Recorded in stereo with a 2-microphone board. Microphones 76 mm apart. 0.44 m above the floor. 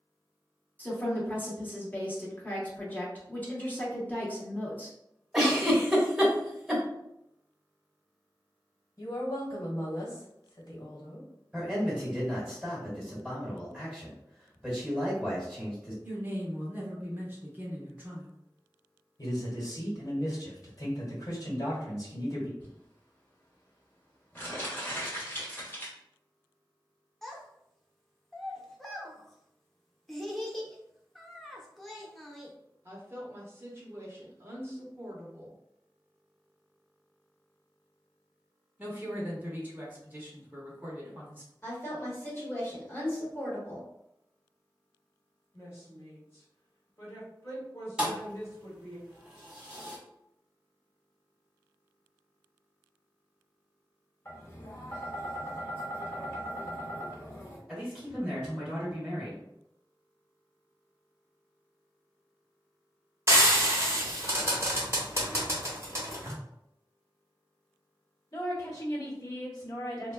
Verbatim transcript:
So from the precipice's base did crags project, which intersected dikes and moats. You are welcome among us, said the old oak. Her enmity did not stop at this abominable action, but she likewise changed this. Your name will never be mentioned again in your trial. It is a deceit and a mischief to think that the Christian doctrines can either be... I felt my situation unsupportable. No fewer than thirty-two expeditions were recorded at once. I felt my situation unsupportable. Messmates, but if Blake was known, this would be... At least keep him there until my daughter be married. Catching any thieves, nor identifying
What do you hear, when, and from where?
0.8 s a woman speaking: 20° left (ahead or behind), 0.8 m
5.3 s a giggle: 5° right (ahead or behind), 0.9 m
9.0 s a woman speaking: 50° left (ahead or behind), 1.4 m
11.5 s a man speaking: 15° right (ahead or behind), 1.5 m
16.0 s a man speaking: 25° right (ahead or behind), 0.8 m
19.2 s a man speaking: 45° left (ahead or behind), 1.4 m
22.6 s crumpling: 25° left (ahead or behind), 1.3 m
27.2 s a child speaking: 5° left (ahead or behind), 0.6 m
32.9 s a woman speaking: 30° right (ahead or behind), 0.9 m
38.8 s a woman speaking: 25° right (ahead or behind), 1.0 m
41.6 s a woman speaking: 30° left (ahead or behind), 1.2 m
45.5 s a woman speaking: 35° left (ahead or behind), 1.4 m
48.0 s a thud: 15° right (ahead or behind), 1.1 m
54.2 s tapping: 30° left (ahead or behind), 0.8 m
57.7 s a man speaking: 15° right (ahead or behind), 1.6 m
63.3 s frying: 35° right (ahead or behind), 1.0 m
68.3 s a woman speaking: 40° left (ahead or behind), 1.3 m